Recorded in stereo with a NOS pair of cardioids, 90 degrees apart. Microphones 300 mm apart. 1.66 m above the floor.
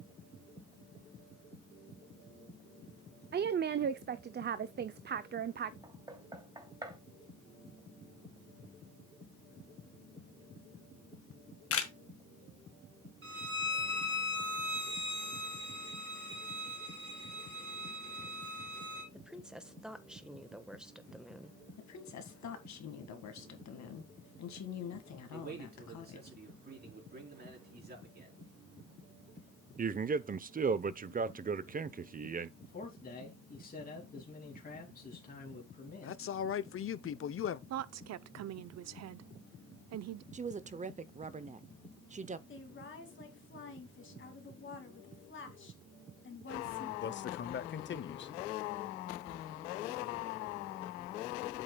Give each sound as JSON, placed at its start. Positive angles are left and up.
{"t": 3.3, "sound": "a woman speaking", "azimuth_deg": -35, "distance_m": 0.5}
{"t": 5.8, "sound": "knocking", "azimuth_deg": -15, "distance_m": 2.5}
{"t": 11.3, "sound": "a camera shutter", "azimuth_deg": 50, "distance_m": 1.7}
{"t": 13.2, "sound": "a violin", "azimuth_deg": -45, "distance_m": 4.0}
{"t": 19.1, "sound": "a woman speaking", "azimuth_deg": 0, "distance_m": 1.3}
{"t": 21.8, "sound": "a woman speaking", "azimuth_deg": 65, "distance_m": 2.0}
{"t": 25.3, "sound": "a man speaking", "azimuth_deg": -30, "distance_m": 4.5}
{"t": 29.8, "sound": "a man speaking", "azimuth_deg": -30, "distance_m": 0.8}
{"t": 32.6, "sound": "a man speaking", "azimuth_deg": 30, "distance_m": 2.5}
{"t": 36.0, "sound": "a man speaking", "azimuth_deg": 45, "distance_m": 0.8}
{"t": 37.7, "sound": "a woman speaking", "azimuth_deg": -60, "distance_m": 0.7}
{"t": 40.3, "sound": "a woman speaking", "azimuth_deg": -25, "distance_m": 0.7}
{"t": 42.5, "sound": "a woman speaking", "azimuth_deg": 40, "distance_m": 2.5}
{"t": 47.0, "sound": "a man speaking", "azimuth_deg": 40, "distance_m": 0.8}